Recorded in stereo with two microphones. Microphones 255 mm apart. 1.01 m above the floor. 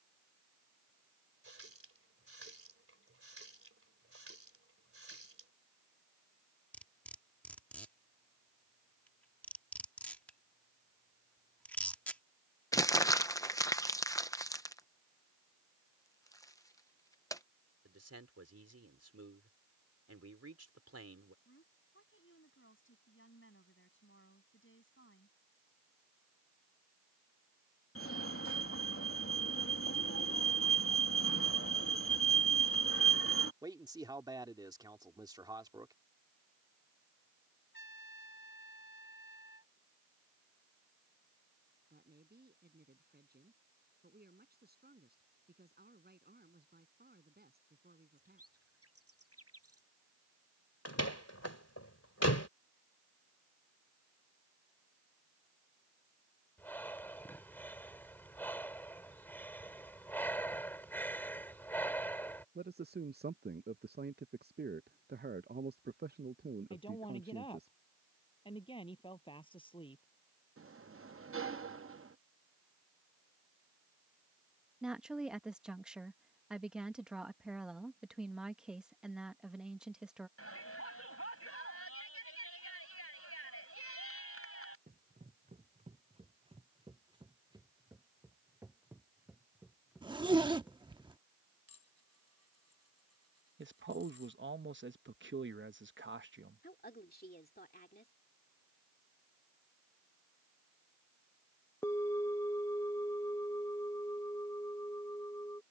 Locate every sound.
1.4 s a running tap: 60° right (ahead or behind)
6.7 s cutlery clinking: 5° left (ahead or behind)
12.7 s crumpling: 15° left (ahead or behind)
17.9 s a man speaking: 80° right
21.4 s a woman speaking: 55° left (ahead or behind)
27.9 s a fire alarm: 60° left (ahead or behind)
33.6 s a man speaking: 15° right (ahead or behind)
37.7 s a trumpet: 45° left (ahead or behind)
41.9 s a woman speaking: 40° right (ahead or behind)
48.2 s a bird: 70° right (ahead or behind)
50.9 s a door slam: 80° left
56.6 s breathing: 10° left (ahead or behind)
62.5 s a man speaking: 40° right (ahead or behind)
66.7 s a woman speaking: 20° left (ahead or behind)
70.6 s a sliding door: 60° right (ahead or behind)
74.8 s a woman speaking: 5° right (ahead or behind)
80.4 s a shout: 65° left (ahead or behind)
84.9 s running footsteps: 35° right (ahead or behind); by 91.0 s 5° right (ahead or behind)
90.0 s a zipper: 20° right (ahead or behind)
91.7 s dishes clattering: 85° right
93.6 s a man speaking: 50° right (ahead or behind)
96.6 s a woman speaking: 40° left (ahead or behind)
101.8 s a bell: 10° left (ahead or behind)